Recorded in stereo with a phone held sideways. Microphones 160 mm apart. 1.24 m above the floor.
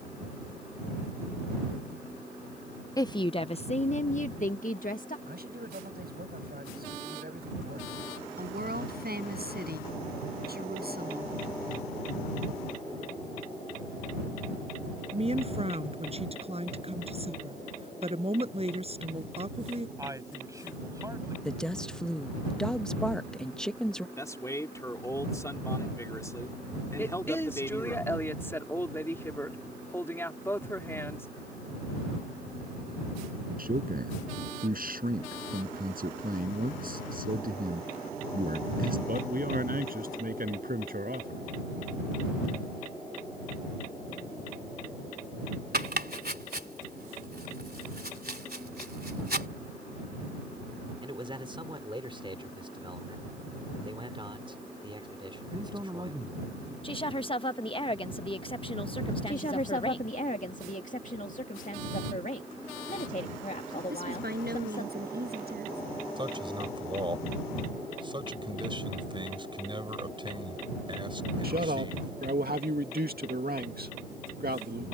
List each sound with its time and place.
3.0 s a woman speaking: 20° left (ahead or behind); by 5.2 s 60° left (ahead or behind)
5.3 s a man speaking: 75° right (ahead or behind)
8.4 s a woman speaking: 80° right
15.1 s a woman speaking: 40° right (ahead or behind)
20.0 s a woman speaking: 20° right (ahead or behind)
21.4 s a woman speaking: 5° left (ahead or behind)
24.2 s a man speaking: 20° left (ahead or behind)
27.0 s a woman speaking: 15° left (ahead or behind)
33.6 s a man speaking: 65° right (ahead or behind)
39.1 s a man speaking: 65° right (ahead or behind)
45.7 s chopping: 80° right
51.0 s a man speaking: 30° right (ahead or behind)
55.5 s a man speaking: 25° right (ahead or behind)
56.8 s a woman speaking: 35° left (ahead or behind)
59.3 s a woman speaking: 55° left (ahead or behind)
63.9 s a woman speaking: 85° right
66.2 s a man speaking: 30° right (ahead or behind)
71.4 s a man speaking: 75° right (ahead or behind)